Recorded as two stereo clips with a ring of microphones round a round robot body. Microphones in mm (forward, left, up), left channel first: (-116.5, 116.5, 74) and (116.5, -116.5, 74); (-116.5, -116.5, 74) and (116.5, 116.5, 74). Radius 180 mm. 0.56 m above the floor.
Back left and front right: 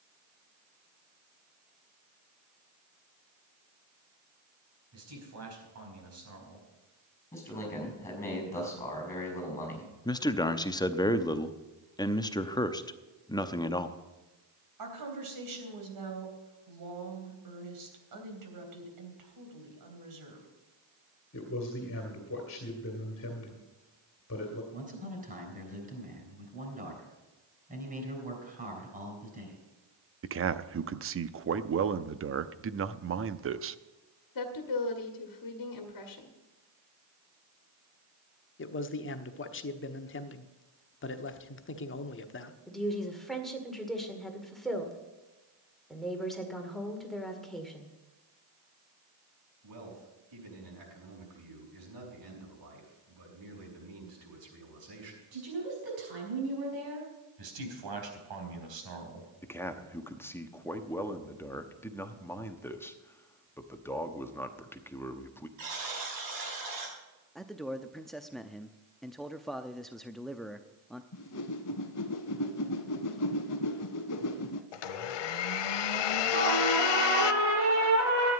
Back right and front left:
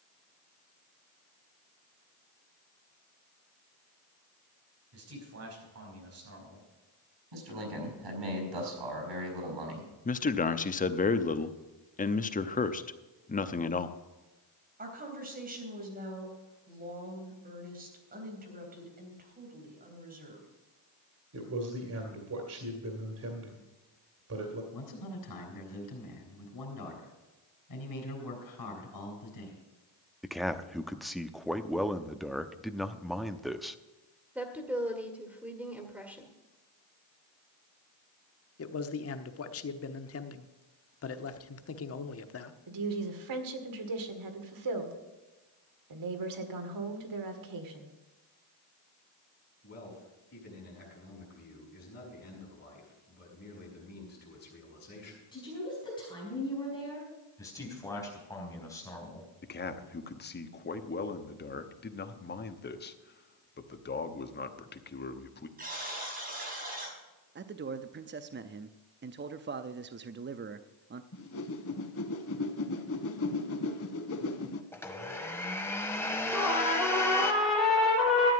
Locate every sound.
4.9 s a man speaking: straight ahead, 5 m
7.3 s a man speaking: 55° left, 5 m
10.1 s a man speaking: 165° right, 0.8 m
14.8 s a woman speaking: 20° right, 3.5 m
21.3 s a man speaking: 85° left, 2 m
24.7 s a man speaking: 110° right, 3.5 m
30.2 s a man speaking: 45° right, 0.7 m
34.4 s a woman speaking: 130° left, 1.6 m
38.6 s a man speaking: 175° right, 1.1 m
42.7 s a woman speaking: 45° left, 2.0 m
49.6 s a man speaking: 75° right, 5.5 m
55.3 s a woman speaking: 60° right, 5 m
57.4 s a man speaking: 55° right, 3.5 m
59.4 s a man speaking: 150° right, 1.1 m
65.6 s a buzzer: 20° right, 5.5 m
67.3 s a man speaking: 45° left, 0.6 m
71.1 s a whoosh: 175° left, 0.8 m
74.7 s a blender: 140° left, 0.7 m
76.3 s a trumpet: 45° right, 7 m